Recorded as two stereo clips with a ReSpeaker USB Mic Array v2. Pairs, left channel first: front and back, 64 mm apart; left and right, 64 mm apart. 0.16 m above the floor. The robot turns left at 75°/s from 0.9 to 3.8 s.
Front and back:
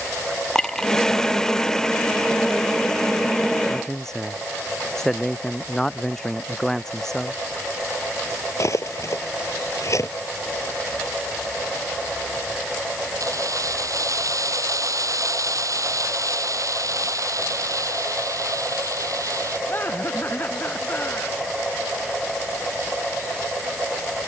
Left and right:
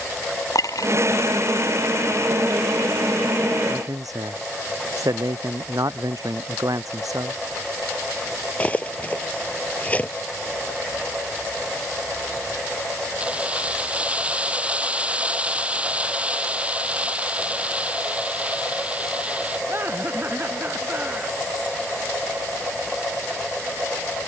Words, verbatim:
Said Nathan, not venturing a glance himself.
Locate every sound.
0.6 s a clink: 80° left
3.7 s a man speaking: 75° right; by 7.4 s 80° right
8.6 s cutlery clinking: 25° left
13.2 s keys jangling: 160° right
19.7 s laughter: 50° right